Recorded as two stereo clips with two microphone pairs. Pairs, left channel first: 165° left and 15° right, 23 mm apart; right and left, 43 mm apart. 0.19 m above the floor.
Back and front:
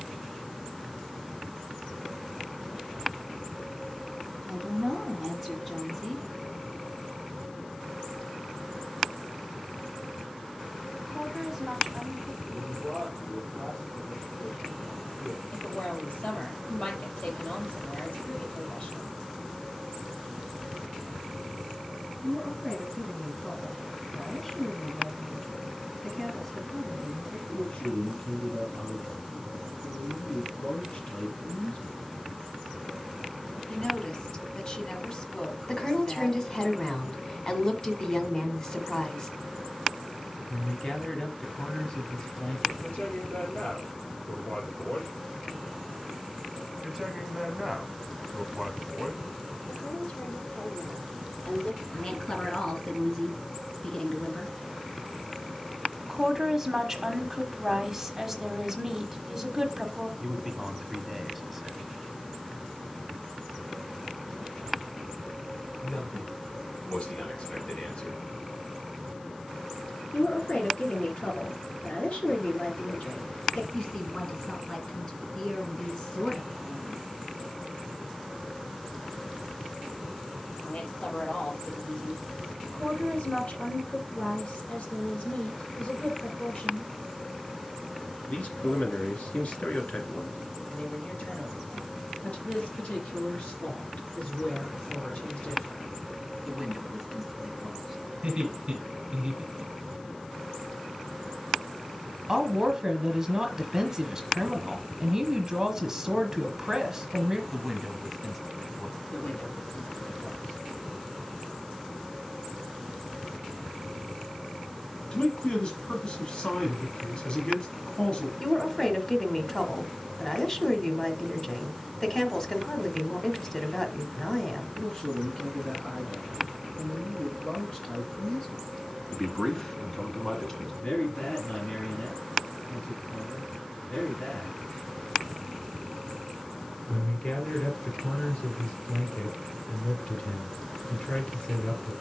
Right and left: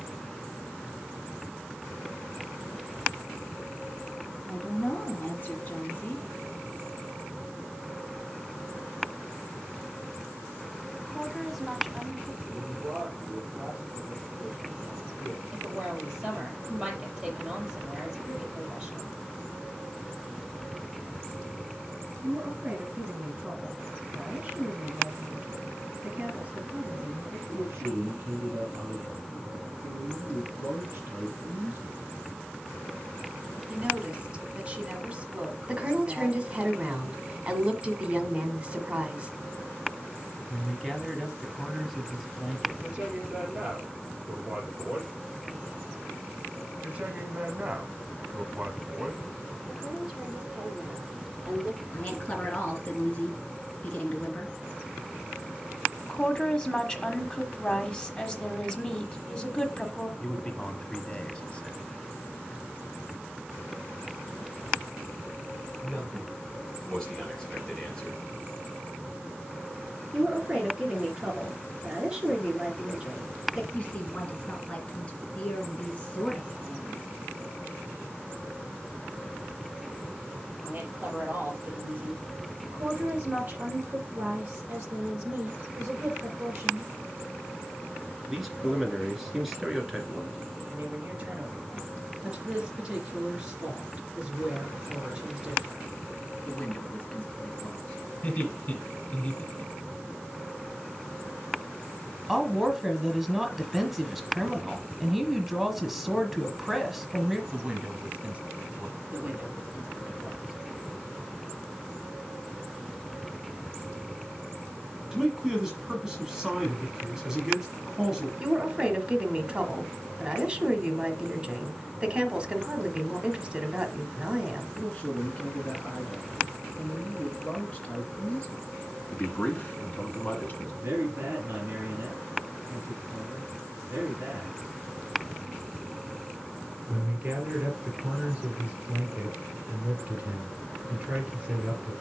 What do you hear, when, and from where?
4.5 s a woman speaking: 120° right, 2.0 m
11.0 s a woman speaking: 10° left, 1.2 m
12.5 s a man speaking: 155° left, 5 m
15.5 s a woman speaking: 165° left, 5 m
22.2 s a woman speaking: 85° left, 1.4 m
27.5 s a man speaking: 125° left, 4 m
33.7 s a woman speaking: 135° left, 1.4 m
35.7 s a woman speaking: 130° left, 1.6 m
40.5 s a man speaking: 175° right, 1.3 m
42.8 s a man speaking: 160° left, 5 m
46.8 s a man speaking: 75° left, 1.1 m
49.7 s a woman speaking: 155° left, 4.5 m
51.9 s a woman speaking: 145° right, 3 m
56.0 s a woman speaking: 80° right, 1.1 m
60.2 s a man speaking: 100° right, 1.0 m
65.8 s a man speaking: 165° right, 3.5 m
70.1 s a woman speaking: 155° left, 3 m
73.7 s a woman speaking: 145° right, 2.5 m
80.6 s a woman speaking: 140° left, 3.5 m
82.6 s a woman speaking: 140° left, 4 m
88.3 s a man speaking: 175° left, 2 m
90.7 s a man speaking: 145° left, 3.5 m
92.2 s a woman speaking: 155° left, 3 m
96.5 s a woman speaking: 110° right, 1.8 m
98.2 s laughter: 60° right, 1.9 m
102.3 s a woman speaking: 10° left, 1.3 m
107.5 s a woman speaking: 70° left, 1.1 m
109.1 s a woman speaking: 155° left, 4 m
115.1 s a man speaking: 160° left, 1.4 m
118.4 s a woman speaking: 115° left, 1.1 m
124.8 s a man speaking: 140° right, 3 m
129.1 s a man speaking: 130° right, 2.5 m
130.8 s a man speaking: 120° left, 4 m
136.9 s a man speaking: 145° left, 3 m